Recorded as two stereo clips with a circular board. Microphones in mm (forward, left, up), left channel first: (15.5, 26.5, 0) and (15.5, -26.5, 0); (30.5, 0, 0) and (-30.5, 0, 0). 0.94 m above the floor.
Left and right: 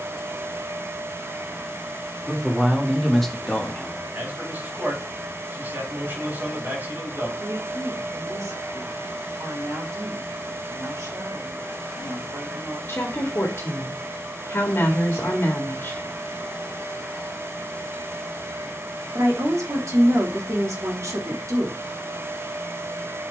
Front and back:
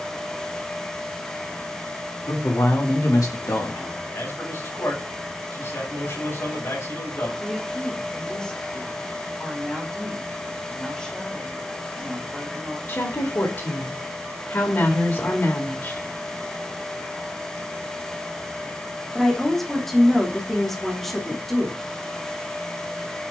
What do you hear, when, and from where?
2.3 s a man speaking: 15° right, 1.9 m; by 4.0 s 20° left, 1.8 m
4.1 s a man speaking: 40° right, 5 m
7.4 s a woman speaking: 75° right, 3 m
12.9 s a woman speaking: 35° left, 1.7 m
19.1 s a woman speaking: 85° right, 2 m